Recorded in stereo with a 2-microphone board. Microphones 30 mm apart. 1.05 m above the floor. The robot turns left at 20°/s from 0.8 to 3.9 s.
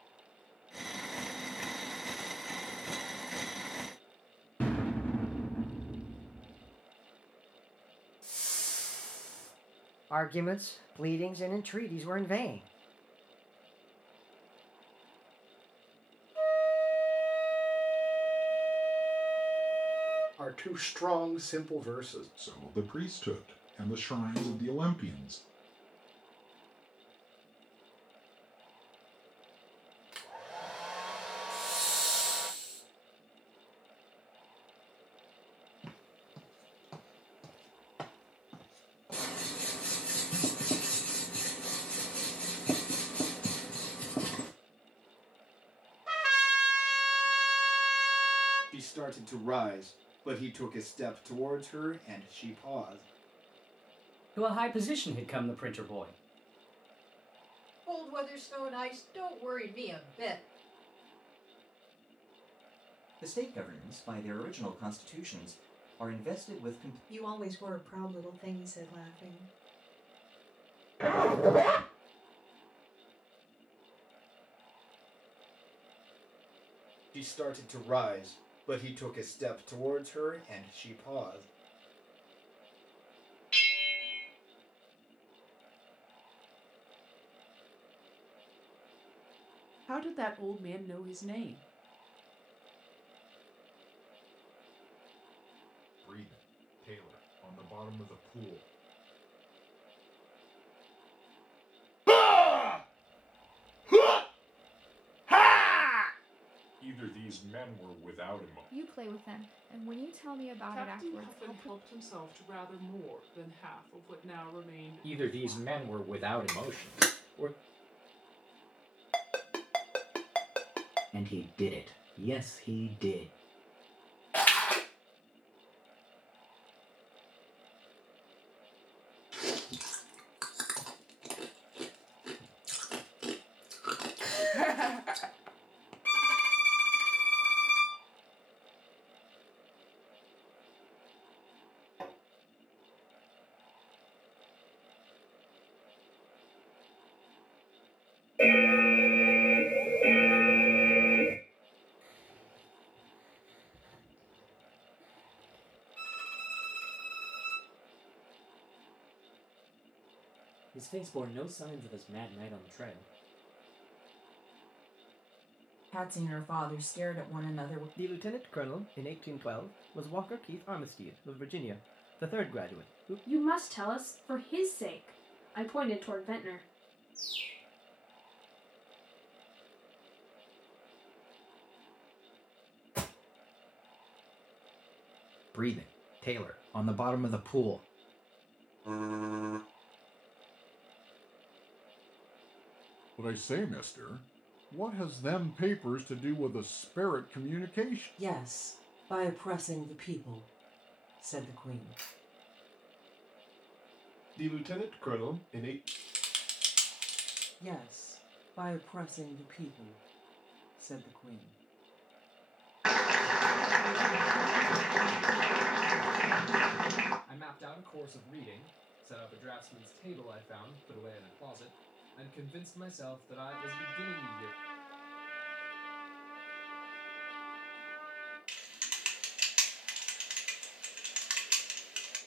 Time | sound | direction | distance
4.6 | an explosion | 60° left (ahead or behind) | 1.8 m
8.2 | a whoosh | 30° left (ahead or behind) | 0.7 m
10.1 | a man speaking | 60° left (ahead or behind) | 0.6 m
16.4 | a flute | 70° left (ahead or behind) | 1.0 m
20.4 | a man speaking | 25° left (ahead or behind) | 1.1 m
22.4 | a man speaking | 45° left (ahead or behind) | 0.8 m
24.4 | a snare drum | 5° right (ahead or behind) | 1.4 m
30.1 | a hair dryer | 20° right (ahead or behind) | 0.8 m
31.5 | a hiss | centre (ahead or behind) | 1.1 m
35.8 | footsteps | 15° right (ahead or behind) | 1.2 m
39.1 | scissors | 45° left (ahead or behind) | 0.9 m
46.1 | a trumpet | 10° right (ahead or behind) | 0.8 m
48.7 | a man speaking | 5° right (ahead or behind) | 1.6 m
54.4 | a man speaking | 10° left (ahead or behind) | 1.0 m
57.9 | a woman speaking | 10° left (ahead or behind) | 1.8 m
63.2 | a man speaking | 20° right (ahead or behind) | 1.3 m
67.1 | a woman speaking | 15° left (ahead or behind) | 1.7 m
71.0 | a zipper | 25° left (ahead or behind) | 0.8 m
77.1 | a man speaking | 65° left (ahead or behind) | 1.6 m
83.5 | a bell | 30° left (ahead or behind) | 0.8 m
89.9 | a woman speaking | centre (ahead or behind) | 0.6 m
96.0 | a man speaking | 65° left (ahead or behind) | 1.5 m
102.1 | a scream | 40° left (ahead or behind) | 0.7 m
106.8 | a man speaking | 5° left (ahead or behind) | 1.2 m
108.7 | a woman speaking | 40° right (ahead or behind) | 0.5 m
110.7 | a woman speaking | 30° left (ahead or behind) | 1.3 m
115.0 | a man speaking | 50° right (ahead or behind) | 0.8 m
116.5 | a camera shutter | 15° right (ahead or behind) | 1.2 m
119.1 | a ringtone | 40° left (ahead or behind) | 0.5 m
121.1 | a man speaking | 60° left (ahead or behind) | 1.2 m
124.3 | a splash | 65° left (ahead or behind) | 0.9 m
129.3 | chewing | 15° right (ahead or behind) | 0.7 m
134.2 | laughter | 25° left (ahead or behind) | 0.5 m
136.1 | a violin | 75° left (ahead or behind) | 1.0 m
142.0 | tapping | 5° right (ahead or behind) | 0.9 m
148.4 | an alarm | 45° left (ahead or behind) | 0.7 m
152.0 | whispering | 55° right (ahead or behind) | 0.7 m
156.0 | a violin | 55° left (ahead or behind) | 1.3 m
160.7 | a man speaking | 20° left (ahead or behind) | 1.0 m
165.9 | a woman speaking | 65° left (ahead or behind) | 1.0 m
168.0 | a man speaking | 80° left | 0.5 m
173.3 | a woman speaking | 55° left (ahead or behind) | 1.6 m
177.2 | a bird | 30° left (ahead or behind) | 0.6 m
182.9 | an alarm | 40° left (ahead or behind) | 1.4 m
185.5 | a man speaking | 75° left (ahead or behind) | 0.7 m
188.8 | typing on a keyboard | 50° right (ahead or behind) | 0.7 m
193.2 | a man speaking | 65° left (ahead or behind) | 0.5 m
198.2 | a woman speaking | 10° left (ahead or behind) | 1.8 m
202.0 | a camera shutter | 40° left (ahead or behind) | 0.9 m
204.4 | a man speaking | 20° left (ahead or behind) | 1.4 m
205.9 | typing on a keyboard | 25° right (ahead or behind) | 0.5 m
207.6 | a woman speaking | 50° left (ahead or behind) | 0.8 m
212.8 | a clap | 20° right (ahead or behind) | 0.8 m
217.3 | a man speaking | 70° left (ahead or behind) | 1.5 m
223.5 | a trumpet | 40° left (ahead or behind) | 1.2 m
228.5 | typing on a keyboard | 35° right (ahead or behind) | 0.7 m